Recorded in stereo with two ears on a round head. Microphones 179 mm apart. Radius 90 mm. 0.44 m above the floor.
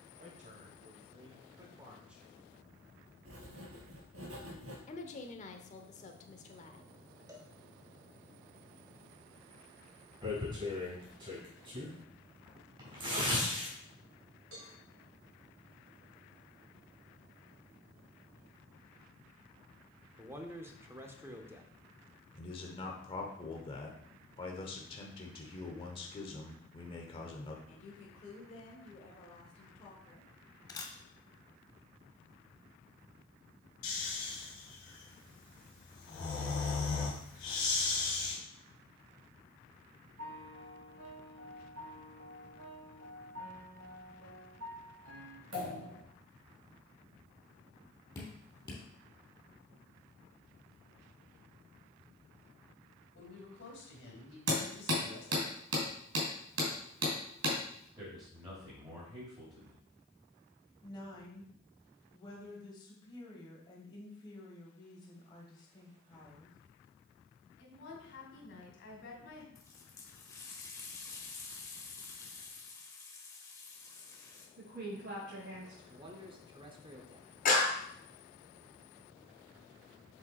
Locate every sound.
0.2 s a man speaking: 40° right (ahead or behind), 2.5 m; by 2.3 s centre (ahead or behind), 1.3 m
3.2 s writing: 75° right (ahead or behind), 2.5 m
4.9 s a woman speaking: 35° left (ahead or behind), 1.0 m
7.3 s a cowbell: 20° right (ahead or behind), 1.2 m
10.2 s tearing paper: 25° right (ahead or behind), 3.5 m
14.5 s a cowbell: 80° right, 3 m
20.2 s a man speaking: 15° right (ahead or behind), 0.8 m
22.4 s a man speaking: 25° left (ahead or behind), 1.2 m
27.7 s a woman speaking: 35° left (ahead or behind), 1.8 m
30.7 s a camera shutter: 20° left (ahead or behind), 0.8 m
33.8 s snoring: 75° left (ahead or behind), 3 m
40.2 s a piano: 85° right, 3 m
45.5 s a pop: 80° right, 3.5 m
48.1 s dripping: 20° left (ahead or behind), 3.5 m
53.1 s a woman speaking: 65° left (ahead or behind), 3 m
54.5 s hammering: 70° right (ahead or behind), 3 m
58.0 s a man speaking: 20° right (ahead or behind), 3 m
60.8 s a woman speaking: 25° left (ahead or behind), 2.5 m
67.6 s a woman speaking: 65° left (ahead or behind), 2.5 m
69.5 s a running tap: 15° left (ahead or behind), 1.3 m
74.6 s a woman speaking: 55° right (ahead or behind), 2.5 m
75.9 s a man speaking: 25° right (ahead or behind), 1.0 m
77.5 s a clap: 45° left (ahead or behind), 2.5 m